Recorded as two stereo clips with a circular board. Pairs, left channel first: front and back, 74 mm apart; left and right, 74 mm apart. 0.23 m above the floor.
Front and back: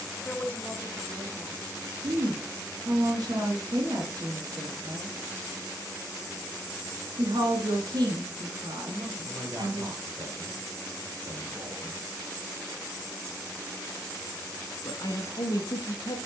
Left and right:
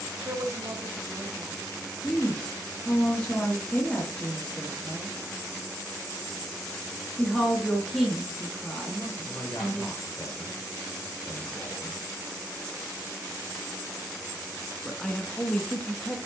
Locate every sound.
0.2 s a woman speaking: 60° right, 1.8 m
2.0 s a woman speaking: 165° left, 3 m
7.2 s a woman speaking: 170° left, 3 m
8.8 s a man speaking: 145° left, 4.5 m
14.8 s a man speaking: 15° left, 2 m